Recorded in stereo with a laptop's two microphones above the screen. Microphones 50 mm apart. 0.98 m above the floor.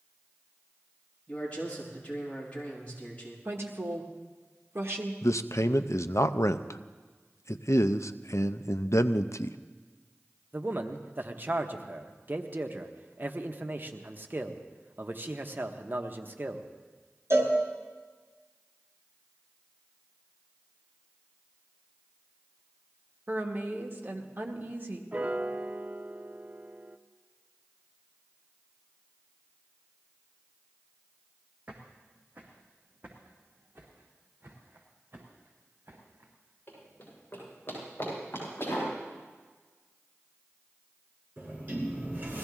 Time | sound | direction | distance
1.3 | a man speaking | 25° left (ahead or behind) | 6 m
3.5 | a woman speaking | 55° right (ahead or behind) | 1.4 m
5.2 | a man speaking | 70° left (ahead or behind) | 0.5 m
10.5 | a man speaking | 45° right (ahead or behind) | 1.0 m
17.3 | a cowbell | 60° right (ahead or behind) | 3 m
23.3 | a woman speaking | 40° right (ahead or behind) | 2.5 m
25.1 | a piano | 30° right (ahead or behind) | 0.5 m
31.7 | footsteps | 25° right (ahead or behind) | 3 m
36.7 | running footsteps | 40° left (ahead or behind) | 9.5 m
41.4 | a sliding door | 35° right (ahead or behind) | 8 m